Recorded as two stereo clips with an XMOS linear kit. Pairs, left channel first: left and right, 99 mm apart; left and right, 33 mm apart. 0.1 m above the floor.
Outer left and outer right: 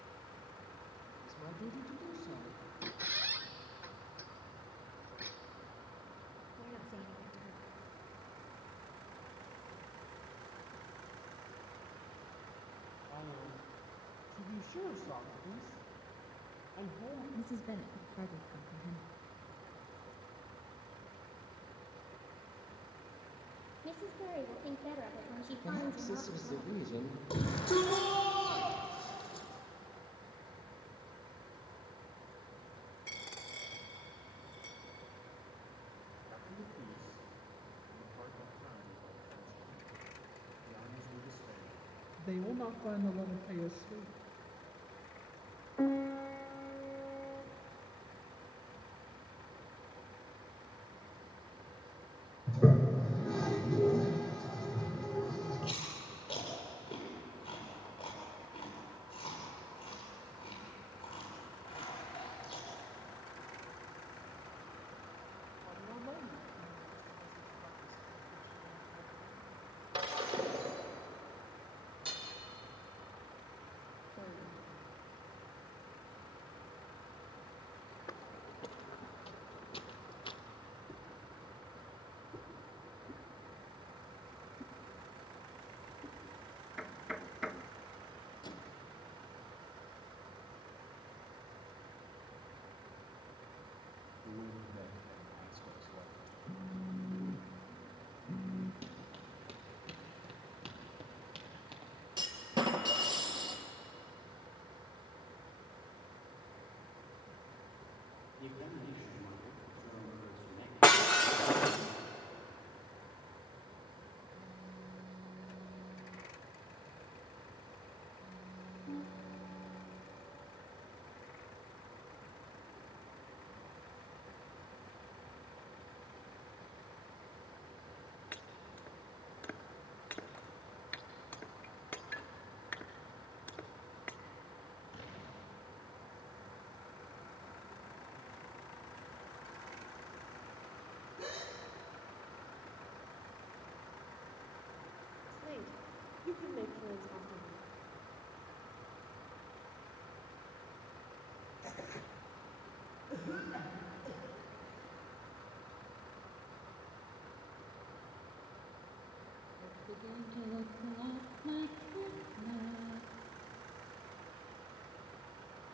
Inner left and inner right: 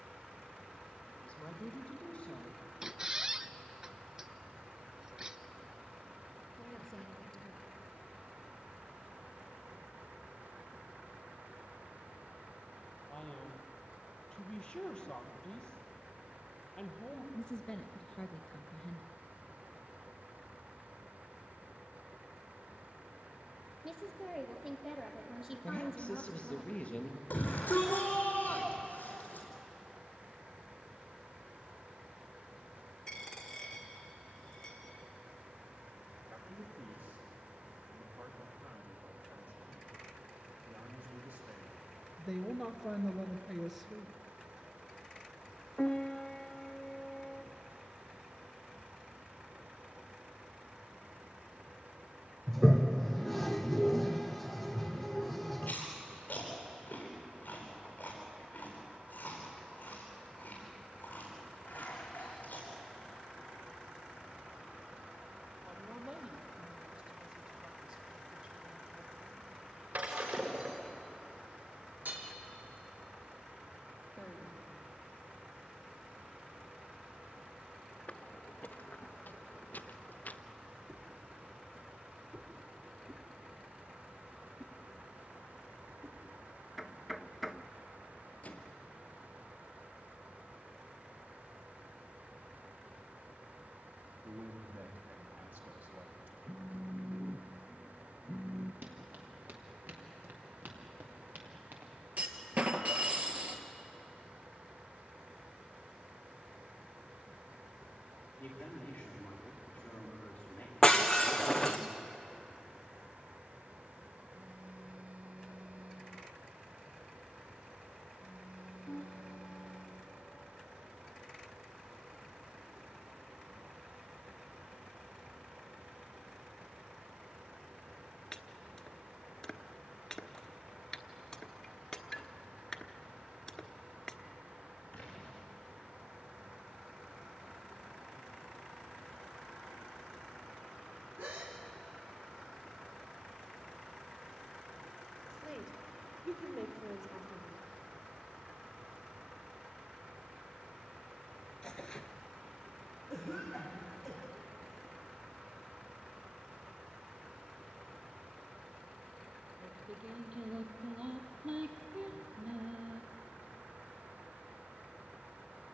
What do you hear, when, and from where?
1.1 s a woman speaking: 40° left (ahead or behind), 4 m
2.8 s a squeak: 25° right (ahead or behind), 0.7 m
6.6 s a woman speaking: 15° left (ahead or behind), 2.5 m
13.1 s a man speaking: 30° left (ahead or behind), 3 m
17.3 s a woman speaking: 30° left (ahead or behind), 1.3 m
23.8 s a woman speaking: 15° right (ahead or behind), 3 m
25.6 s a woman speaking: 40° left (ahead or behind), 3 m
27.3 s a shout: 60° left (ahead or behind), 4.5 m
33.1 s a dropped coin: 25° left (ahead or behind), 2.5 m
36.3 s a man speaking: 75° right (ahead or behind), 5.5 m
42.2 s a woman speaking: 10° right (ahead or behind), 1.2 m
45.8 s a piano: 20° left (ahead or behind), 1.6 m
52.5 s a toilet flushing: 5° left (ahead or behind), 1.5 m
55.6 s chewing: 55° left (ahead or behind), 9.5 m
61.6 s dishes clattering: 55° left (ahead or behind), 4.5 m
65.7 s a woman speaking: 30° right (ahead or behind), 3 m
69.9 s breaking glass: 65° right (ahead or behind), 7 m
72.0 s hammering: 65° right (ahead or behind), 4 m
74.1 s a woman speaking: 45° left (ahead or behind), 5.5 m
78.1 s footsteps: 40° left (ahead or behind), 0.8 m; by 80.4 s 60° left (ahead or behind), 1.2 m
80.9 s a whoosh: 25° right (ahead or behind), 3.5 m
86.8 s knocking: 5° right (ahead or behind), 0.8 m
88.4 s a microwave: 50° left (ahead or behind), 1.9 m
94.2 s a man speaking: 70° right (ahead or behind), 4 m
96.5 s a phone buzzing: centre (ahead or behind), 1.7 m
98.8 s running footsteps: 85° right, 4.5 m; by 101.9 s 65° right (ahead or behind), 4 m
102.2 s a clunk: 50° right (ahead or behind), 2.5 m
108.4 s a man speaking: 50° left (ahead or behind), 9 m
110.8 s breaking glass: 15° left (ahead or behind), 2 m
114.3 s a phone buzzing: 65° right (ahead or behind), 7 m
118.9 s a piano: 65° left (ahead or behind), 4.5 m
128.3 s chopping: 20° left (ahead or behind), 1.2 m
134.9 s a splash: 40° left (ahead or behind), 9.5 m
141.2 s a gasp: 85° right, 5.5 m
145.2 s a woman speaking: 25° right (ahead or behind), 2 m
151.6 s tearing paper: 25° left (ahead or behind), 1.3 m
153.1 s a cough: 5° left (ahead or behind), 5.5 m
159.6 s singing: 40° right (ahead or behind), 2 m